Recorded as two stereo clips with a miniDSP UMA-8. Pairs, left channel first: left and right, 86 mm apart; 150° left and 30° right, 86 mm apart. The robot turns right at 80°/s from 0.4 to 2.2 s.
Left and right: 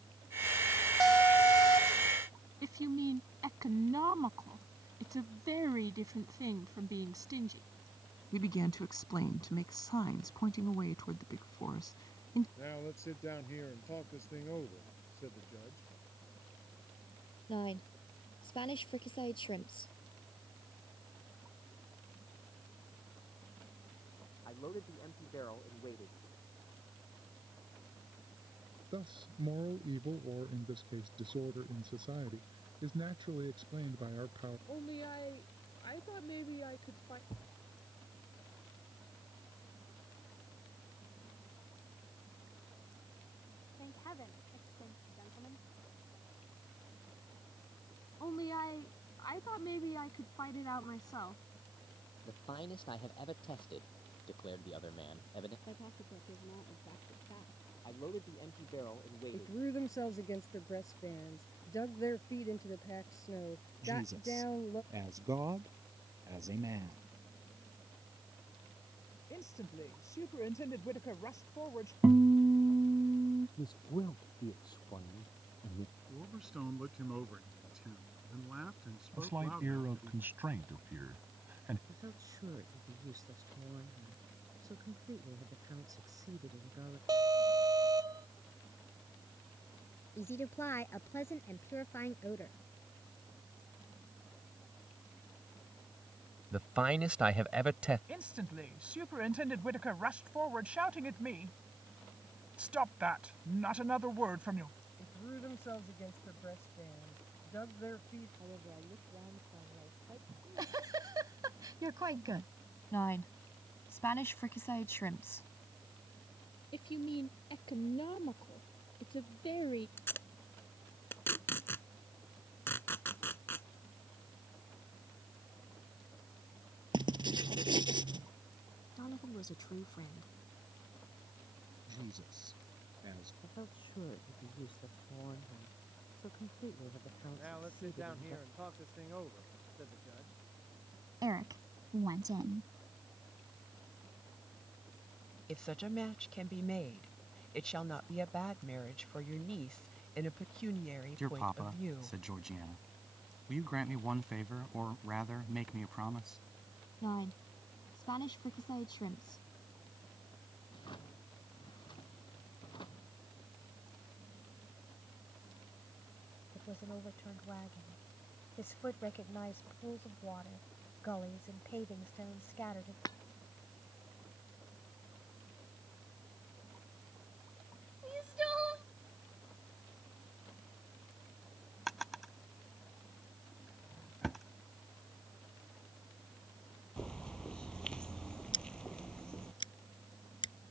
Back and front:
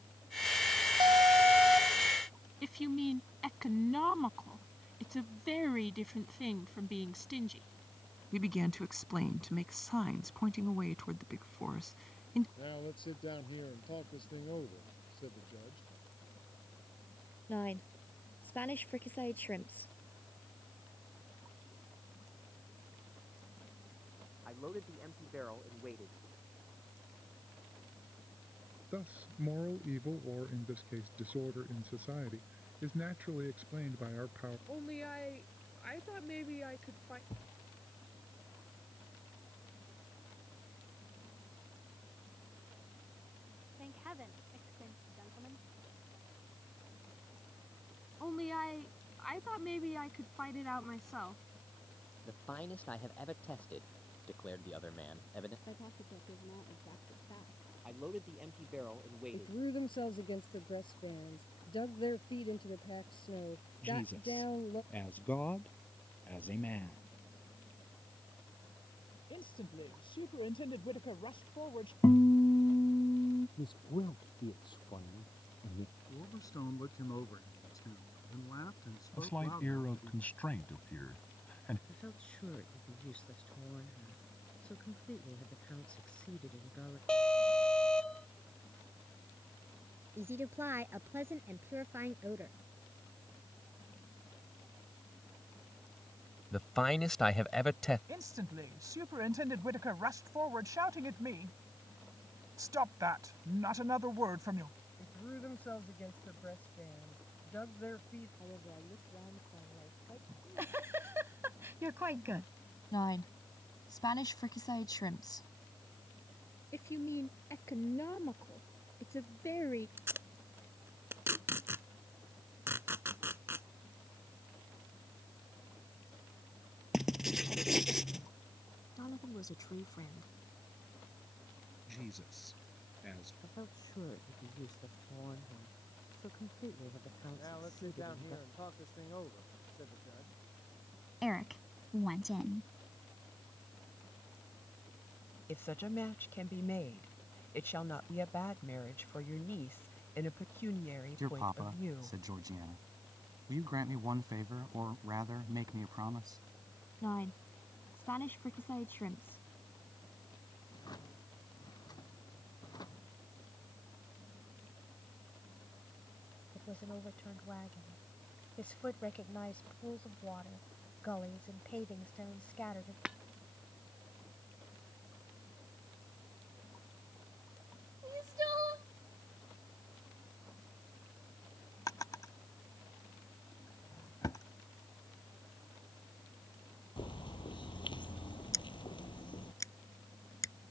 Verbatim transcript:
If you mean economical, it's a very different thing from being stingy. He began to explain, to make signs pointing away toward the big forest. In now let's sit down here and talk this thing over, said the judge. Nine. Spanish fricasseed shrimps. I loaded the empty barrel and waited. Thus, moral evil, or in this case disorder in society, is naturally explained by our power. Only I... I thought maybe I could find... Thank heaven, exclaimed the gentleman. Only I... I thought maybe I could fight it out myself. The finest I have ever tested, declared the other man, evidently. Fantastic is not exactly fast. I loaded the empty barrel and waited. They threw themselves against the breastbands, dug their feet into the packed snow, got Jesus, down low. As God, as a man. Instantly, Superintendent Whitaker rushed forward. Miss Gwilt, he exclaimed. And Wolverstone looked him over too, and laughed and spoke. A slight air of constraint appeared, and I felt sure it would be useless to warn her. So completely had the Count succeeded in garlic. Easy to apply, a pleasant and purifying odor. The finest I have ever tested. Instantly, Superintendent Whitaker rushed forward, shouting at me. Stop that! Not another word from you! They threw themselves against the breastbands, dug their feet. However, I looked round the corner. I was quite... You're quite good. Nine. Spanish fricasseed shrimps. If you mean economical, it's a very... Jonathan was a true friend. Jesus. As I felt sure it would be useless to warn him. So completely had the Count Now let's sit down here and talk this thing over, said the judge. Eric went in. If such a match can be made, it shall not be a bad marriage for your niece in a pecuniary Dear point Papa, of view. Said Georgiana, will you grant me one favor, or rather, make me a promise? Nine. Spanish fricasseed shrimps. It was an overturned wagon. His foot recognized pools of water, gullies, and paving stones scattered.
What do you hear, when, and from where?
1.0 s an alarm: 5° right; by 2.0 s 80° left
2.6 s a woman speaking: 120° right
8.3 s a woman speaking: 60° left
12.6 s a man speaking: 145° left
17.5 s a woman speaking: 80° left
24.4 s a man speaking: 55° left
28.9 s a man speaking: 100° right
34.7 s a woman speaking: 65° left
37.3 s a thud: 115° left
43.8 s a woman speaking: 45° left
48.2 s a woman speaking: 65° left
52.2 s a man speaking: 75° left
55.7 s a woman speaking: 115° left
57.8 s a man speaking: 50° left
59.3 s a woman speaking: 140° left
63.8 s a man speaking: 140° right
69.3 s a woman speaking: 140° left
72.0 s a guitar: 160° right
73.6 s a man speaking: 125° left
76.1 s a man speaking: 170° right
79.1 s a man speaking: 145° right
81.9 s a woman speaking: 135° right
87.1 s an alarm: 130° right
90.2 s a woman speaking: 30° left
96.5 s a man speaking: 135° right
98.1 s a woman speaking: 20° right
105.0 s a woman speaking: 100° left
108.4 s a woman speaking: 145° right
110.3 s a giggle: 80° right
112.9 s a woman speaking: 145° left
116.7 s a woman speaking: 95° left
120.0 s tape being pulled: 30° left
126.9 s writing: 115° right
129.0 s a woman speaking: 115° left
131.9 s a man speaking: 120° right
133.4 s a woman speaking: 110° left
137.4 s a man speaking: 170° right
141.2 s a woman speaking: 120° right
145.5 s a woman speaking: 160° left
151.2 s a man speaking: 5° right
157.0 s a woman speaking: 90° left
160.7 s a drawer: 110° left
166.6 s a woman speaking: 100° left
173.1 s breaking glass: 50° left
178.0 s crying: 15° right
181.9 s a drawer: straight behind
187.0 s a bird: 170° left
188.5 s scissors: 100° left